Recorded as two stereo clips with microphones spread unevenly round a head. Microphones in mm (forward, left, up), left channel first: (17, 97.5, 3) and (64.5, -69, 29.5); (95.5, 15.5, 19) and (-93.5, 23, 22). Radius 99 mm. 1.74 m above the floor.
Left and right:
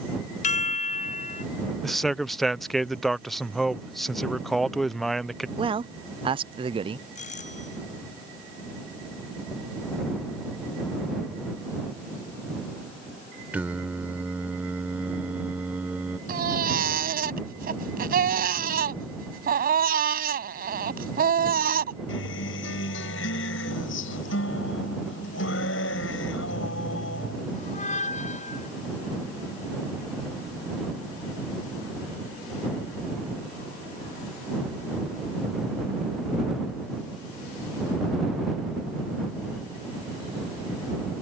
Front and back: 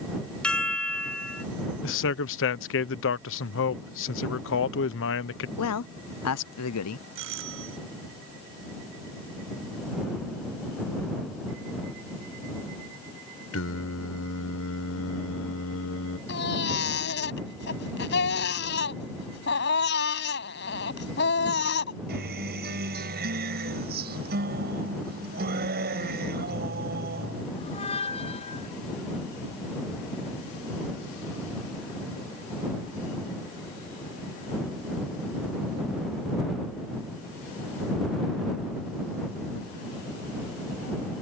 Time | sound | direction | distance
0.4 | a chime | 80° left | ?
1.8 | a man speaking | 15° left | ?
5.6 | a man speaking | 15° right | ?
7.2 | a doorbell | 165° left | ?
13.5 | singing | 5° left | ?
16.3 | a baby crying | 40° right | ?
22.1 | a guitar | 140° left | ?
27.6 | a squeak | 55° left | ?